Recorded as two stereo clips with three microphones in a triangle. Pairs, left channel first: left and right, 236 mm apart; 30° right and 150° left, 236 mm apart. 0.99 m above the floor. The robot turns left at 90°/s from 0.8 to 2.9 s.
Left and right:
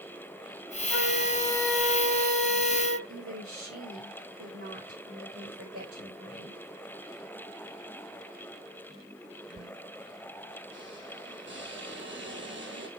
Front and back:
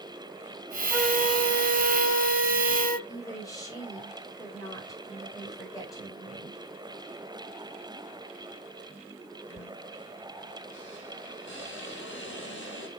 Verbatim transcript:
Even she could not let me forget you, Ray.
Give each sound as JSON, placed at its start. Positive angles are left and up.
{"t": 0.9, "sound": "a flute", "azimuth_deg": 70, "distance_m": 1.1}
{"t": 3.1, "sound": "a woman speaking", "azimuth_deg": -105, "distance_m": 5.0}
{"t": 9.5, "sound": "a squeak", "azimuth_deg": -60, "distance_m": 2.0}